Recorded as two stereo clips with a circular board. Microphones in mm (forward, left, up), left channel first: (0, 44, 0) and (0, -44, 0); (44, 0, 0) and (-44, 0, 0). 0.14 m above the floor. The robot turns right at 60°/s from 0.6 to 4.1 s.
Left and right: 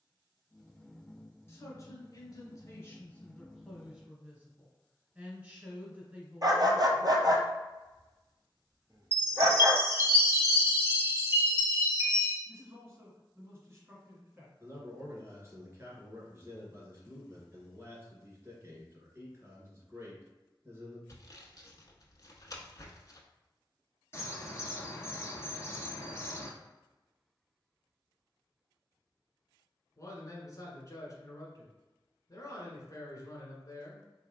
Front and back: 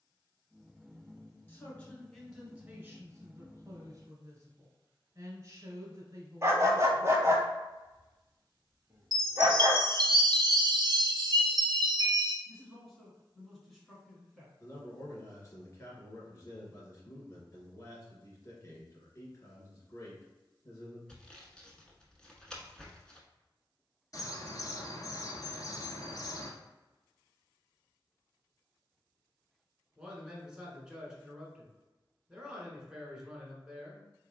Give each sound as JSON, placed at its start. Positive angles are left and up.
{"t": 1.5, "sound": "a man speaking", "azimuth_deg": 50, "distance_m": 1.4}
{"t": 6.4, "sound": "a dog barking", "azimuth_deg": -125, "distance_m": 0.9}
{"t": 9.1, "sound": "a chime", "azimuth_deg": -150, "distance_m": 1.0}
{"t": 12.5, "sound": "a man speaking", "azimuth_deg": -80, "distance_m": 1.8}
{"t": 14.6, "sound": "a man speaking", "azimuth_deg": -40, "distance_m": 1.8}
{"t": 21.1, "sound": "sawing", "azimuth_deg": 75, "distance_m": 0.8}
{"t": 24.1, "sound": "a bird", "azimuth_deg": 35, "distance_m": 0.9}
{"t": 30.0, "sound": "a man speaking", "azimuth_deg": 105, "distance_m": 1.5}